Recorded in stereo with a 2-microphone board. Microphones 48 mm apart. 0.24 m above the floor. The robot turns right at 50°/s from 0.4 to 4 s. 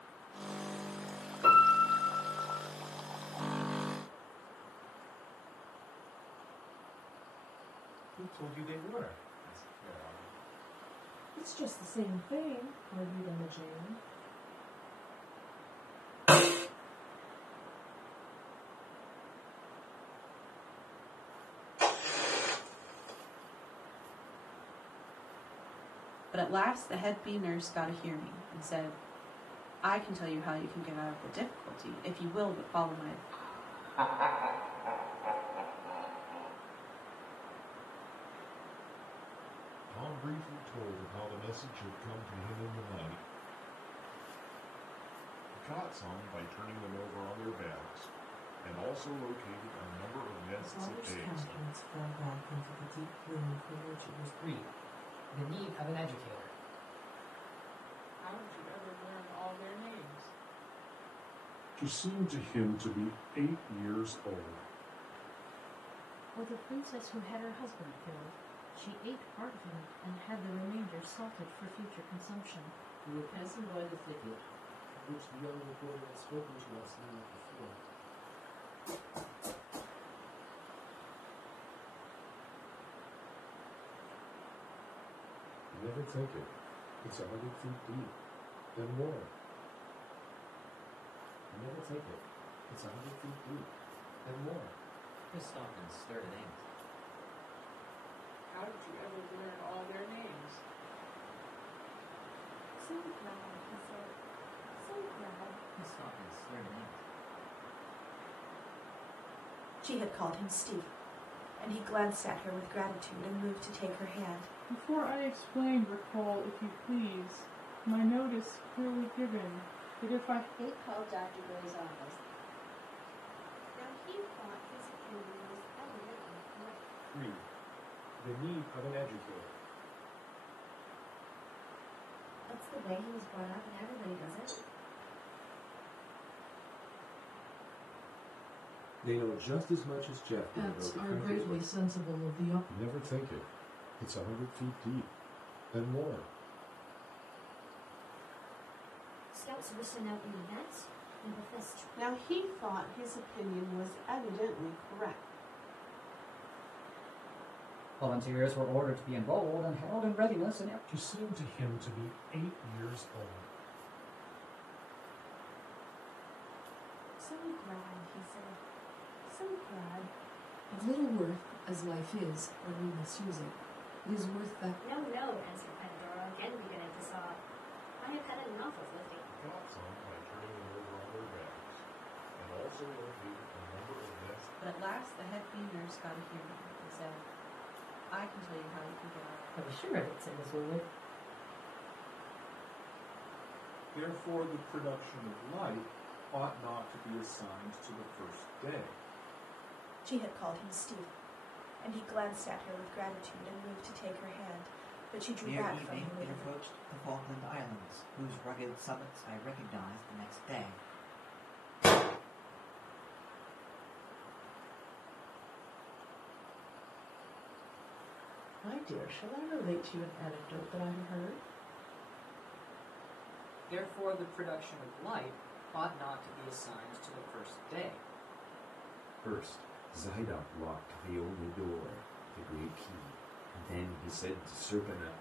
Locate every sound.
1.4 s a piano: 65° right, 3 m; by 2.6 s 5° right, 3 m
8.2 s a man speaking: 50° left (ahead or behind), 1.8 m
11.4 s a woman speaking: 55° left (ahead or behind), 2.5 m
16.3 s a snare drum: 45° right (ahead or behind), 0.9 m
21.8 s a crack: 65° left (ahead or behind), 3 m
26.3 s a woman speaking: 15° right (ahead or behind), 1.1 m
33.3 s laughter: 30° right (ahead or behind), 1.4 m
39.9 s a man speaking: 30° right (ahead or behind), 1.3 m
45.5 s a man speaking: centre (ahead or behind), 1.1 m
50.6 s a woman speaking: 45° left (ahead or behind), 2 m
54.4 s a man speaking: 15° right (ahead or behind), 1.1 m
58.2 s a woman speaking: 50° left (ahead or behind), 2 m
61.8 s a man speaking: 5° left (ahead or behind), 1.3 m
66.3 s a woman speaking: 40° left (ahead or behind), 1.5 m
73.0 s a woman speaking: 55° left (ahead or behind), 3.5 m
78.9 s running footsteps: 80° left, 1.7 m
85.7 s a man speaking: 45° left (ahead or behind), 2 m
91.5 s a man speaking: 50° left (ahead or behind), 3 m
95.3 s a man speaking: 5° right (ahead or behind), 1.1 m
98.5 s a woman speaking: 65° left (ahead or behind), 3 m
102.8 s a woman speaking: 40° left (ahead or behind), 2 m
105.8 s a man speaking: 65° left (ahead or behind), 2.5 m
109.8 s a woman speaking: 30° right (ahead or behind), 1.1 m
114.7 s a woman speaking: 50° left (ahead or behind), 1.9 m
120.6 s a woman speaking: 15° right (ahead or behind), 1.8 m
123.8 s a woman speaking: 10° left (ahead or behind), 1.4 m
127.1 s a man speaking: 40° left (ahead or behind), 2 m
132.5 s a woman speaking: 40° left (ahead or behind), 2 m
134.5 s a cowbell: 35° right (ahead or behind), 1.4 m
139.0 s a man speaking: 65° left (ahead or behind), 2 m
140.6 s a woman speaking: 25° right (ahead or behind), 2.0 m
142.7 s a man speaking: 25° right (ahead or behind), 1.1 m
149.3 s a woman speaking: 50° left (ahead or behind), 2.5 m
152.0 s a woman speaking: 20° right (ahead or behind), 1.8 m
158.0 s a man speaking: 25° right (ahead or behind), 1.3 m
160.9 s a man speaking: 5° left (ahead or behind), 1.8 m
167.2 s a woman speaking: 10° right (ahead or behind), 1.4 m
170.7 s a woman speaking: 5° left (ahead or behind), 1.2 m
174.8 s a woman speaking: 55° left (ahead or behind), 3 m
179.3 s a man speaking: 55° left (ahead or behind), 3 m
184.6 s a woman speaking: 15° left (ahead or behind), 1.0 m
189.6 s a man speaking: 10° left (ahead or behind), 1.0 m
193.9 s a man speaking: 60° left (ahead or behind), 2.5 m
200.1 s a woman speaking: 15° right (ahead or behind), 1.0 m
205.4 s a man speaking: 35° left (ahead or behind), 1.4 m
211.8 s an explosion: 35° left (ahead or behind), 0.9 m
218.6 s a woman speaking: 25° left (ahead or behind), 1.0 m
223.7 s a man speaking: 25° left (ahead or behind), 1.3 m
229.2 s a man speaking: 25° right (ahead or behind), 1.3 m